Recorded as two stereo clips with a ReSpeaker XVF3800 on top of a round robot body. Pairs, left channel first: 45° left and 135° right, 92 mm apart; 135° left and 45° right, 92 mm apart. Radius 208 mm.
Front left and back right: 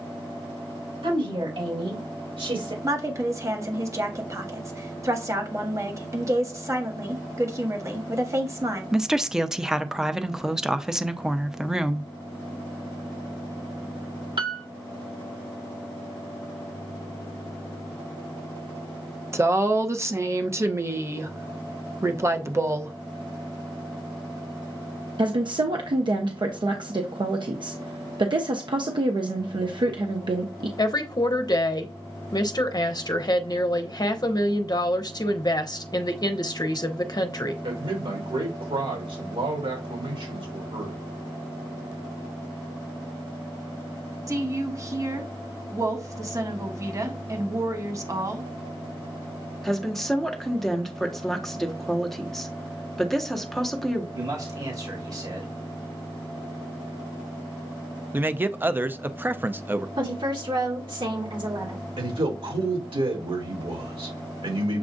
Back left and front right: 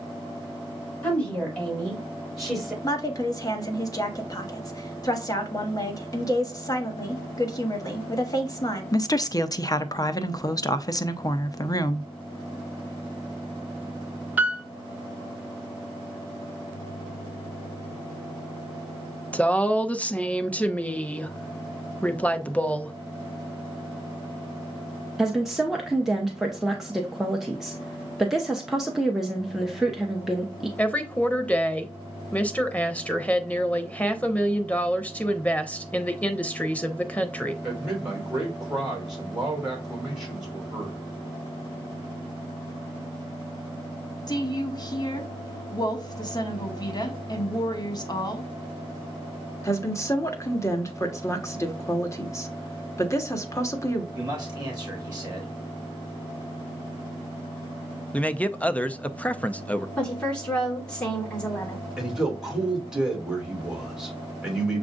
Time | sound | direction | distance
1.0 | a woman speaking | 150° right | 4 m
2.8 | a woman speaking | 175° left | 1.7 m
8.9 | a woman speaking | 145° left | 0.8 m
14.4 | a piano | 120° right | 1.9 m
19.3 | a woman speaking | 165° right | 1.0 m
25.2 | a woman speaking | 130° right | 1.0 m
30.8 | a woman speaking | 65° left | 0.9 m
37.6 | a man speaking | 130° right | 3 m
44.3 | a woman speaking | 175° left | 1.6 m
49.6 | a woman speaking | 130° left | 1.4 m
54.1 | a man speaking | 110° right | 1.9 m
58.1 | a man speaking | 170° right | 0.7 m
60.0 | a woman speaking | 150° right | 2.5 m
62.0 | a man speaking | 130° right | 2.5 m